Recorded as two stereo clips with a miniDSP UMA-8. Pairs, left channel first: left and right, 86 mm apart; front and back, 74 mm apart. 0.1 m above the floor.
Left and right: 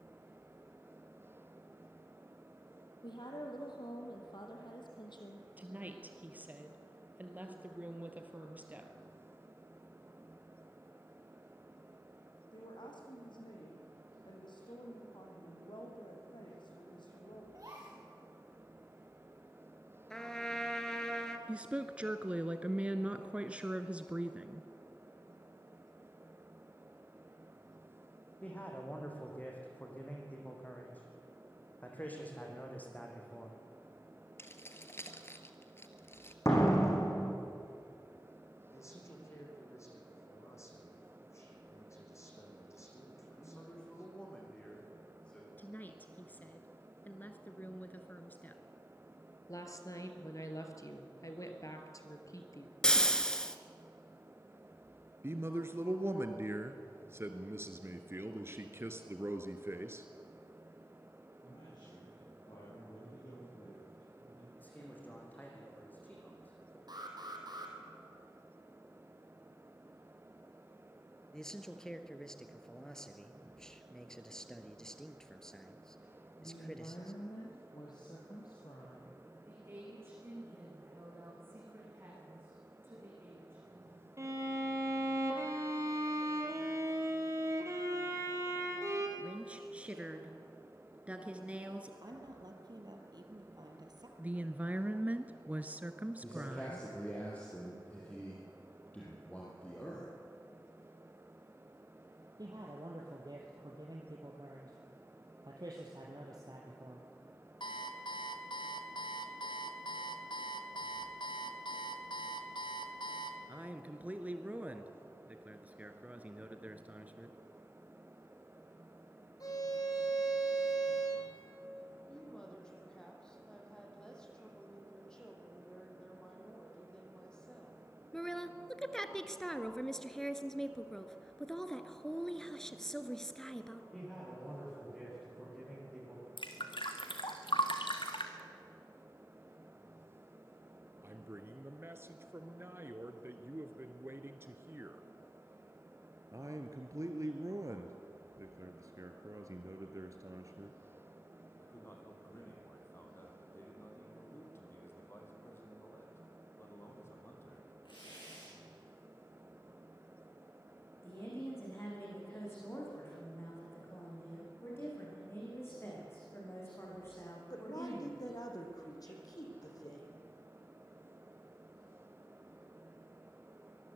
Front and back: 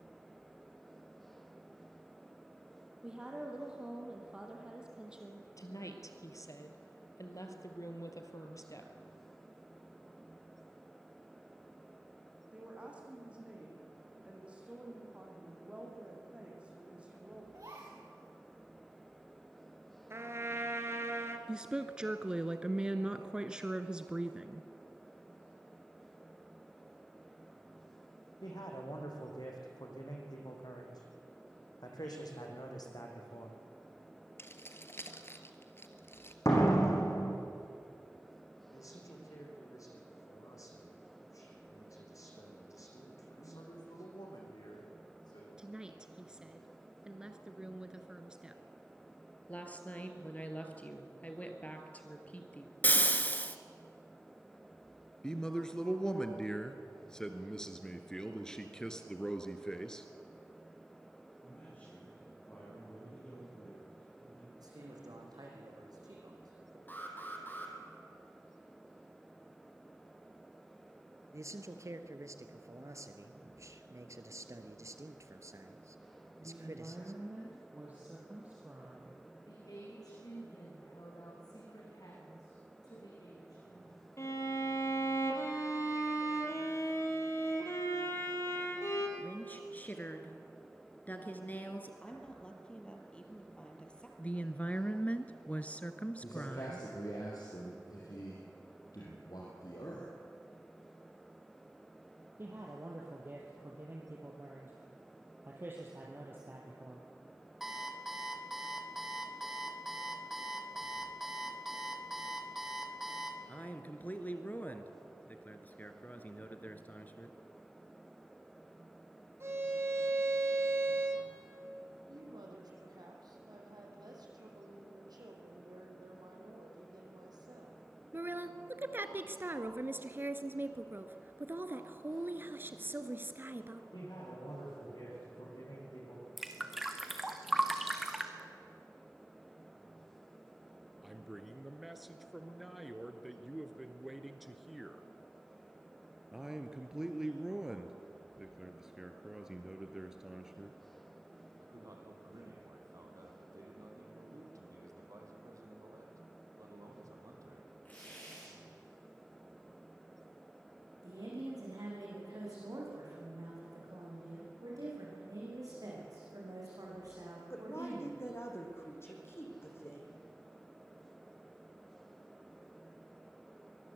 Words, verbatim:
We had our little home and Father had his pension. Tonight, he said, and left the room with a firm step. They were asking his name and bestowing upon him well-bred thanks for Mister Rowan. He spoke jerkily like a man not quite sure of his breathing. We had a wonderful gift for giving people courage. Patricius had noticed that before. It's such a characteristic of us to discover distinct sorry for the woman here. Tonight, he said, and left the room with a firm step. Last night, when I left you, I went back to repeat the... Be mother's little woman, dear, said Missus Mayfield as she kissed the rosy face. The skin was drawn tightly over his cheekbones. The essential characteristic of philosophy, which makes it a study distinct from science, is criticism. Was circumscribed. The age in him held out secret patents to the age. Wrench shivered, dug his nails. I'm not lucky enough even to find a second. The environment was circumscribed. He sarcastically asked him if he didn't want the earth. He had a wonderful gift for giving people courage. Patricius had noticed that before. I am completely ruined, declared the Scarecrow as he noted their astonishment. You mothers, perhaps, have had less trouble with your children during their minority than myself. Marilla, look at that big star over Mister Harrison's maple grove, with all that holy hush of silvery sky about. We have a wonderful gift for giving people. I'm bringing the message from Niord that you have been waiting to hear. I am completely ruined, declared the Scarecrow as he noted their astonishment. I could not help grinning when I found out that they did not even allude to me as the vice president-elect, let alone as a hunter. The Indians inhabiting the coast northward from the mouth of the Columbia were different in many respects from those farther south. But why did that other creature keep the thing?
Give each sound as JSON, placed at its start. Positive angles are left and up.
{"t": 3.0, "sound": "a woman speaking", "azimuth_deg": 105, "distance_m": 3.0}
{"t": 5.6, "sound": "a woman speaking", "azimuth_deg": -25, "distance_m": 2.5}
{"t": 12.5, "sound": "a woman speaking", "azimuth_deg": 105, "distance_m": 6.0}
{"t": 17.5, "sound": "a gasp", "azimuth_deg": -140, "distance_m": 6.5}
{"t": 20.1, "sound": "a trumpet", "azimuth_deg": 170, "distance_m": 1.7}
{"t": 21.5, "sound": "a woman speaking", "azimuth_deg": -130, "distance_m": 1.1}
{"t": 28.4, "sound": "a man speaking", "azimuth_deg": 20, "distance_m": 5.0}
{"t": 34.4, "sound": "keys jangling", "azimuth_deg": 40, "distance_m": 1.4}
{"t": 36.5, "sound": "a door slam", "azimuth_deg": 40, "distance_m": 4.5}
{"t": 38.7, "sound": "a man speaking", "azimuth_deg": 40, "distance_m": 5.0}
{"t": 43.4, "sound": "a man speaking", "azimuth_deg": 15, "distance_m": 6.5}
{"t": 45.6, "sound": "a woman speaking", "azimuth_deg": 120, "distance_m": 1.2}
{"t": 49.5, "sound": "a woman speaking", "azimuth_deg": 65, "distance_m": 2.5}
{"t": 52.8, "sound": "frying", "azimuth_deg": 20, "distance_m": 1.2}
{"t": 55.2, "sound": "a man speaking", "azimuth_deg": -75, "distance_m": 1.7}
{"t": 61.4, "sound": "a man speaking", "azimuth_deg": 60, "distance_m": 8.0}
{"t": 64.6, "sound": "a man speaking", "azimuth_deg": 160, "distance_m": 6.5}
{"t": 66.9, "sound": "an alarm", "azimuth_deg": -60, "distance_m": 3.5}
{"t": 71.3, "sound": "a man speaking", "azimuth_deg": 170, "distance_m": 1.7}
{"t": 76.4, "sound": "a woman speaking", "azimuth_deg": 115, "distance_m": 3.5}
{"t": 79.5, "sound": "a woman speaking", "azimuth_deg": -30, "distance_m": 7.0}
{"t": 84.2, "sound": "a violin", "azimuth_deg": -45, "distance_m": 3.5}
{"t": 89.2, "sound": "a woman speaking", "azimuth_deg": -35, "distance_m": 1.6}
{"t": 92.0, "sound": "a woman speaking", "azimuth_deg": -75, "distance_m": 3.0}
{"t": 94.2, "sound": "a woman speaking", "azimuth_deg": -45, "distance_m": 1.1}
{"t": 96.2, "sound": "a man speaking", "azimuth_deg": 20, "distance_m": 4.0}
{"t": 102.4, "sound": "a man speaking", "azimuth_deg": -125, "distance_m": 3.0}
{"t": 107.6, "sound": "an alarm clock", "azimuth_deg": 95, "distance_m": 1.9}
{"t": 113.5, "sound": "a man speaking", "azimuth_deg": -40, "distance_m": 1.7}
{"t": 119.4, "sound": "a violin", "azimuth_deg": 130, "distance_m": 3.0}
{"t": 122.1, "sound": "a woman speaking", "azimuth_deg": 170, "distance_m": 5.0}
{"t": 128.1, "sound": "a woman speaking", "azimuth_deg": 170, "distance_m": 1.3}
{"t": 133.9, "sound": "a man speaking", "azimuth_deg": 5, "distance_m": 9.5}
{"t": 136.4, "sound": "dripping", "azimuth_deg": 95, "distance_m": 2.5}
{"t": 141.0, "sound": "a man speaking", "azimuth_deg": -90, "distance_m": 1.2}
{"t": 146.3, "sound": "a man speaking", "azimuth_deg": -100, "distance_m": 1.4}
{"t": 151.6, "sound": "a man speaking", "azimuth_deg": 145, "distance_m": 4.0}
{"t": 157.8, "sound": "tearing paper", "azimuth_deg": 65, "distance_m": 7.0}
{"t": 161.0, "sound": "a woman speaking", "azimuth_deg": 150, "distance_m": 8.0}
{"t": 167.5, "sound": "a woman speaking", "azimuth_deg": 55, "distance_m": 4.5}